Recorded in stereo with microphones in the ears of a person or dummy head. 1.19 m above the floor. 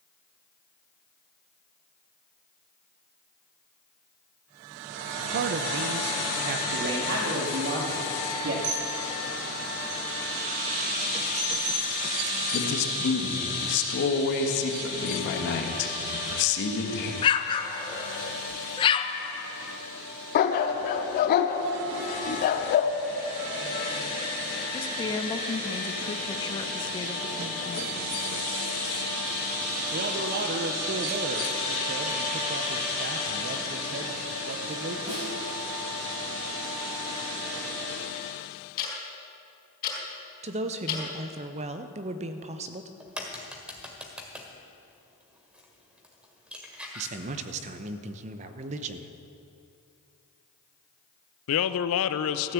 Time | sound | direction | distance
5.3 | a man speaking | 50° right (ahead or behind) | 0.5 m
6.7 | a man speaking | 55° right (ahead or behind) | 1.9 m
8.6 | dishes clattering | 80° right | 3 m
12.5 | a man speaking | 50° left (ahead or behind) | 1.6 m
17.2 | an explosion | 20° left (ahead or behind) | 0.6 m
20.4 | a dog barking | 50° left (ahead or behind) | 1.0 m
24.7 | a woman speaking | 20° left (ahead or behind) | 0.8 m
29.9 | a man speaking | 45° right (ahead or behind) | 0.8 m
35.1 | a snare drum | 30° right (ahead or behind) | 6 m
38.8 | ticking | 50° left (ahead or behind) | 4 m
40.4 | a woman speaking | 30° right (ahead or behind) | 0.7 m
43.0 | a crack | 5° right (ahead or behind) | 1.7 m
47.0 | a man speaking | 35° right (ahead or behind) | 0.8 m
51.5 | a man speaking | 70° left (ahead or behind) | 0.7 m